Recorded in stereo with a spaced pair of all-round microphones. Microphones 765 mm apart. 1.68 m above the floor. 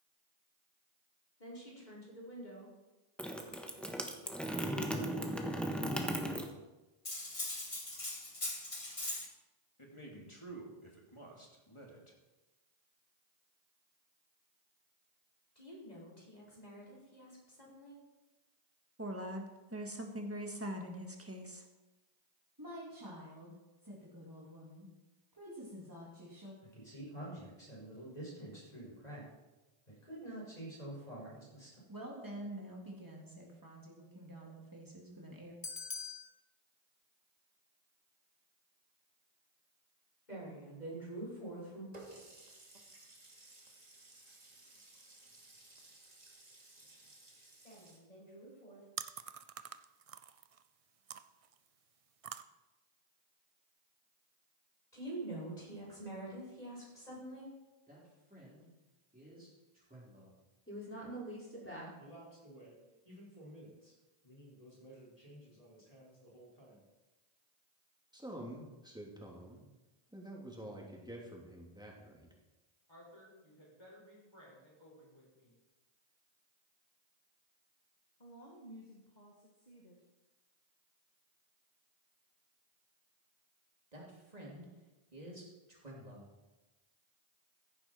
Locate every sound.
1.4 s a woman speaking: 80° left, 4.5 m
3.2 s dripping: centre (ahead or behind), 1.3 m
7.0 s cutlery clinking: 45° left (ahead or behind), 1.5 m
9.8 s a man speaking: 40° left (ahead or behind), 2.5 m
15.6 s a woman speaking: 65° left (ahead or behind), 4.5 m
19.0 s a woman speaking: 20° right (ahead or behind), 1.8 m
22.6 s a woman speaking: 25° right (ahead or behind), 3 m
26.6 s a man speaking: 65° left (ahead or behind), 7 m
31.9 s a woman speaking: 25° right (ahead or behind), 3 m
35.6 s a bell: 50° left (ahead or behind), 1.5 m
40.3 s a woman speaking: 75° left (ahead or behind), 8 m
41.9 s a running tap: 60° right (ahead or behind), 2 m
47.6 s a woman speaking: 65° left (ahead or behind), 7 m
49.0 s chewing: 50° right (ahead or behind), 0.6 m
54.9 s a woman speaking: 85° left, 8 m
57.9 s a man speaking: 10° right (ahead or behind), 4 m
60.7 s a woman speaking: 15° left (ahead or behind), 5.5 m
62.0 s a man speaking: 55° left (ahead or behind), 5.5 m
68.1 s a man speaking: 5° right (ahead or behind), 3 m
72.9 s a woman speaking: 35° left (ahead or behind), 6 m
78.2 s a woman speaking: 65° left (ahead or behind), 2.0 m
83.9 s a man speaking: 60° right (ahead or behind), 3.5 m